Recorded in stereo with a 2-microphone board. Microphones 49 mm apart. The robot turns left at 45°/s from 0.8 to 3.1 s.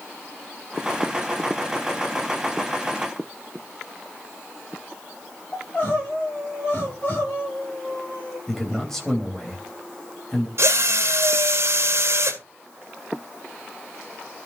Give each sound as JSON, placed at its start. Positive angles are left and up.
{"t": 5.5, "sound": "crying", "side_deg": 35, "distance_m": 8.0}
{"t": 8.5, "sound": "a man speaking", "side_deg": 10, "distance_m": 3.0}
{"t": 10.6, "sound": "a drill", "side_deg": -65, "distance_m": 1.8}